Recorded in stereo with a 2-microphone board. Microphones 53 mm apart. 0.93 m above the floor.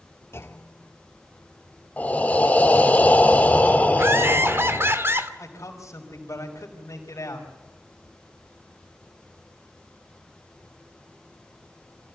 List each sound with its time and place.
0.3 s a clunk: 50° left (ahead or behind), 2 m
2.0 s breathing: 30° left (ahead or behind), 2.5 m
4.0 s laughter: 50° right (ahead or behind), 2.5 m
5.4 s a man speaking: 65° left (ahead or behind), 5.5 m